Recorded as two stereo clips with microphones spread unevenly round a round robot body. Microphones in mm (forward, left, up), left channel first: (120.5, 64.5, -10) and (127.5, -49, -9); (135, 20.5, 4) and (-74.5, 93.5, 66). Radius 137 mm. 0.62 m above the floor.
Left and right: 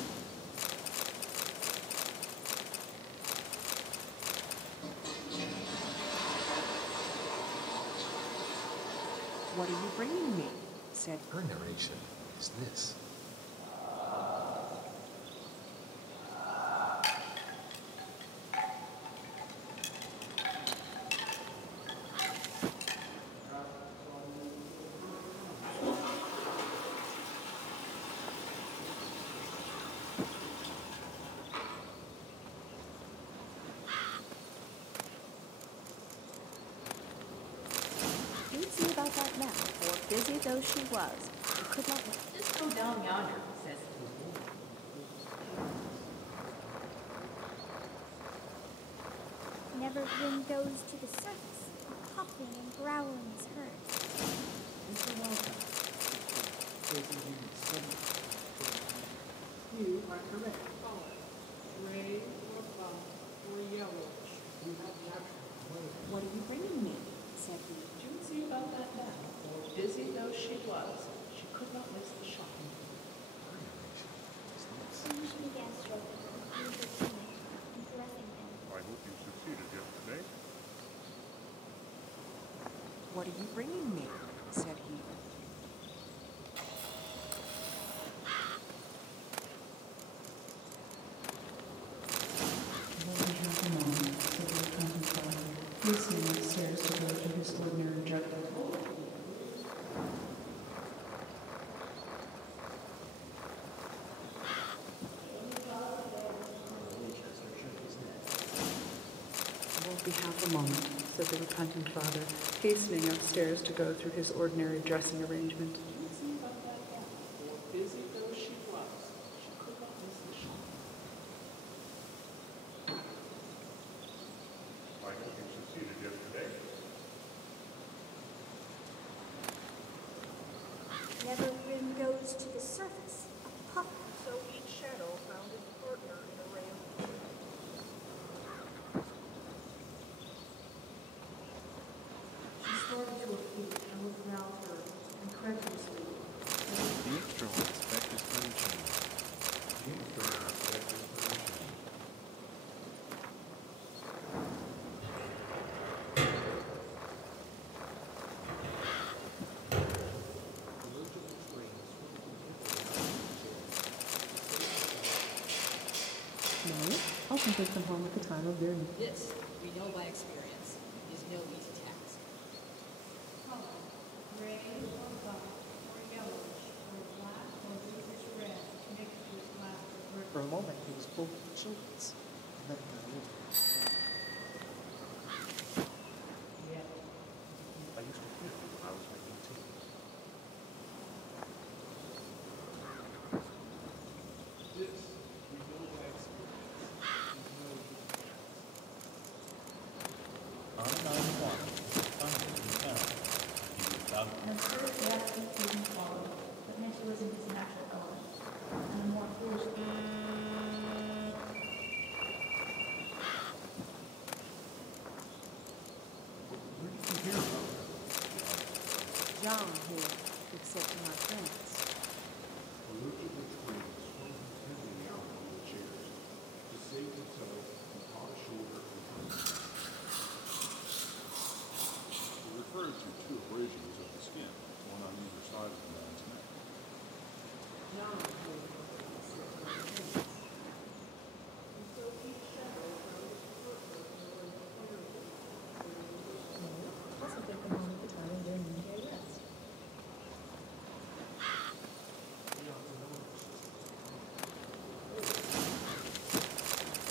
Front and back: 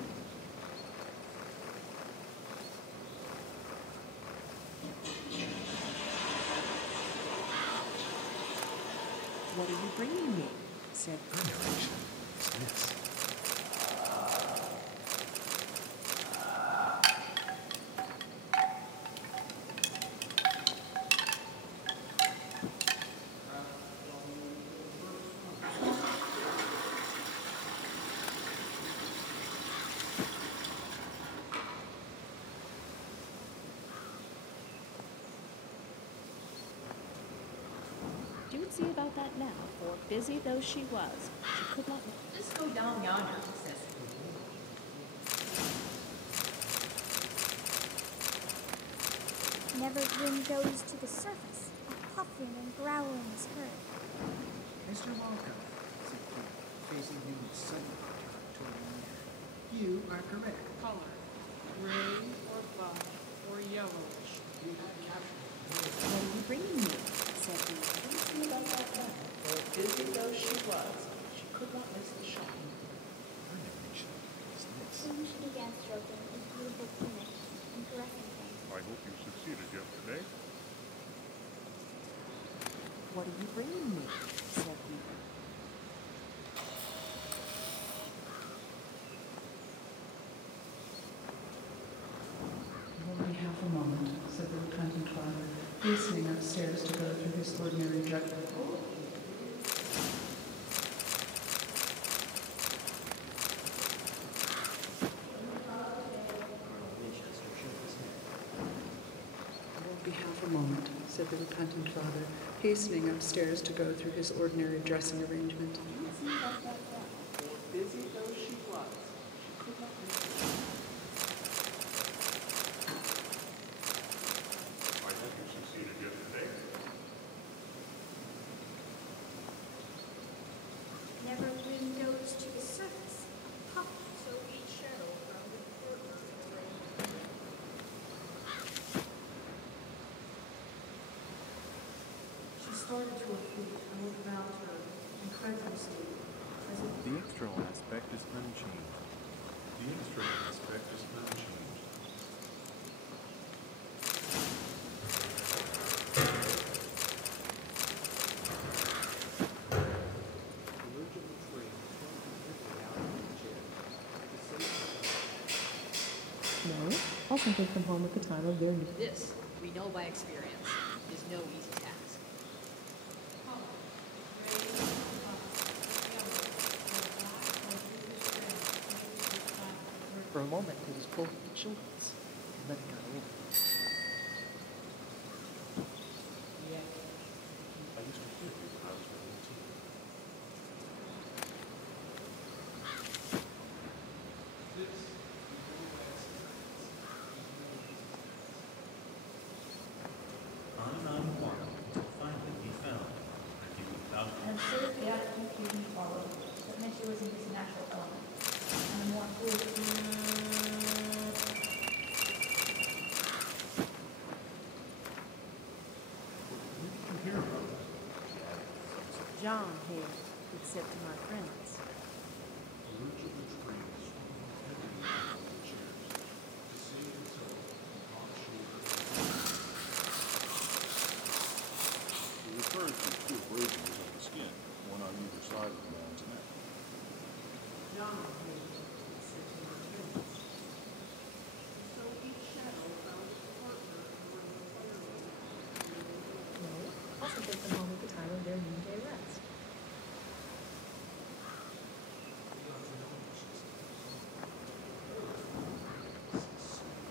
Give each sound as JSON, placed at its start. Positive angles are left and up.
{"t": 4.8, "sound": "a toilet flushing", "azimuth_deg": 45, "distance_m": 3.0}
{"t": 9.5, "sound": "a woman speaking", "azimuth_deg": 15, "distance_m": 0.9}
{"t": 11.3, "sound": "a man speaking", "azimuth_deg": -35, "distance_m": 1.6}
{"t": 13.6, "sound": "breathing", "azimuth_deg": -135, "distance_m": 2.5}
{"t": 17.0, "sound": "a chime", "azimuth_deg": 135, "distance_m": 1.0}
{"t": 23.3, "sound": "a man speaking", "azimuth_deg": -140, "distance_m": 5.0}
{"t": 25.6, "sound": "a toilet flushing", "azimuth_deg": 120, "distance_m": 1.8}
{"t": 31.5, "sound": "tapping", "azimuth_deg": 155, "distance_m": 6.0}
{"t": 38.5, "sound": "a woman speaking", "azimuth_deg": -25, "distance_m": 0.7}
{"t": 42.2, "sound": "a woman speaking", "azimuth_deg": 115, "distance_m": 4.0}
{"t": 44.0, "sound": "a man speaking", "azimuth_deg": 120, "distance_m": 6.0}
{"t": 49.7, "sound": "a woman speaking", "azimuth_deg": 55, "distance_m": 0.5}
{"t": 54.9, "sound": "a man speaking", "azimuth_deg": -155, "distance_m": 1.0}
{"t": 60.8, "sound": "a woman speaking", "azimuth_deg": 135, "distance_m": 1.3}
{"t": 64.5, "sound": "a man speaking", "azimuth_deg": -160, "distance_m": 2.5}
{"t": 66.1, "sound": "a woman speaking", "azimuth_deg": 100, "distance_m": 1.2}
{"t": 68.0, "sound": "a woman speaking", "azimuth_deg": 105, "distance_m": 3.0}
{"t": 73.5, "sound": "a man speaking", "azimuth_deg": 110, "distance_m": 1.1}
{"t": 74.8, "sound": "a woman speaking", "azimuth_deg": 70, "distance_m": 2.5}
{"t": 78.7, "sound": "a man speaking", "azimuth_deg": -80, "distance_m": 0.5}
{"t": 83.1, "sound": "a woman speaking", "azimuth_deg": 10, "distance_m": 0.7}
{"t": 86.5, "sound": "a camera shutter", "azimuth_deg": -135, "distance_m": 0.6}
{"t": 93.0, "sound": "a woman speaking", "azimuth_deg": -100, "distance_m": 4.5}
{"t": 98.3, "sound": "a man speaking", "azimuth_deg": -150, "distance_m": 8.0}
{"t": 105.2, "sound": "a woman speaking", "azimuth_deg": -155, "distance_m": 7.5}
{"t": 106.5, "sound": "a man speaking", "azimuth_deg": 180, "distance_m": 5.5}
{"t": 109.8, "sound": "a woman speaking", "azimuth_deg": 20, "distance_m": 1.8}
{"t": 115.9, "sound": "a woman speaking", "azimuth_deg": -110, "distance_m": 2.0}
{"t": 122.9, "sound": "a piano", "azimuth_deg": -60, "distance_m": 3.0}
{"t": 125.0, "sound": "a man speaking", "azimuth_deg": 175, "distance_m": 3.0}
{"t": 131.2, "sound": "a woman speaking", "azimuth_deg": -20, "distance_m": 2.5}
{"t": 134.0, "sound": "a woman speaking", "azimuth_deg": 15, "distance_m": 2.5}
{"t": 137.0, "sound": "a snare drum", "azimuth_deg": -105, "distance_m": 3.5}
{"t": 142.6, "sound": "a woman speaking", "azimuth_deg": 145, "distance_m": 5.0}
{"t": 147.0, "sound": "a man speaking", "azimuth_deg": -5, "distance_m": 0.7}
{"t": 149.8, "sound": "a man speaking", "azimuth_deg": 140, "distance_m": 2.5}
{"t": 155.0, "sound": "a cupboard door", "azimuth_deg": -90, "distance_m": 2.5}
{"t": 160.8, "sound": "a man speaking", "azimuth_deg": -105, "distance_m": 1.5}
{"t": 164.6, "sound": "hammering", "azimuth_deg": -140, "distance_m": 8.5}
{"t": 166.6, "sound": "a woman speaking", "azimuth_deg": -120, "distance_m": 0.6}
{"t": 169.0, "sound": "a man speaking", "azimuth_deg": 70, "distance_m": 2.5}
{"t": 173.4, "sound": "a woman speaking", "azimuth_deg": 155, "distance_m": 5.5}
{"t": 180.3, "sound": "a man speaking", "azimuth_deg": 60, "distance_m": 1.1}
{"t": 183.5, "sound": "a bicycle bell", "azimuth_deg": -135, "distance_m": 2.5}
{"t": 186.6, "sound": "a woman speaking", "azimuth_deg": 135, "distance_m": 5.0}
{"t": 188.0, "sound": "a man speaking", "azimuth_deg": 35, "distance_m": 3.0}
{"t": 194.7, "sound": "a man speaking", "azimuth_deg": 140, "distance_m": 6.5}
{"t": 200.8, "sound": "a man speaking", "azimuth_deg": -70, "distance_m": 3.0}
{"t": 204.4, "sound": "a woman speaking", "azimuth_deg": -130, "distance_m": 3.0}
{"t": 209.8, "sound": "a phone buzzing", "azimuth_deg": -105, "distance_m": 5.0}
{"t": 211.5, "sound": "an alarm", "azimuth_deg": 170, "distance_m": 1.6}
{"t": 216.5, "sound": "a man speaking", "azimuth_deg": 50, "distance_m": 4.0}
{"t": 219.4, "sound": "a woman speaking", "azimuth_deg": -60, "distance_m": 0.9}
{"t": 222.8, "sound": "a man speaking", "azimuth_deg": 145, "distance_m": 6.0}
{"t": 229.3, "sound": "chewing", "azimuth_deg": -110, "distance_m": 6.5}
{"t": 232.4, "sound": "a man speaking", "azimuth_deg": 85, "distance_m": 1.1}
{"t": 237.9, "sound": "a woman speaking", "azimuth_deg": -150, "distance_m": 6.5}
{"t": 241.7, "sound": "a woman speaking", "azimuth_deg": 140, "distance_m": 1.7}
{"t": 246.6, "sound": "a woman speaking", "azimuth_deg": 70, "distance_m": 2.0}
{"t": 252.6, "sound": "a man speaking", "azimuth_deg": 180, "distance_m": 4.0}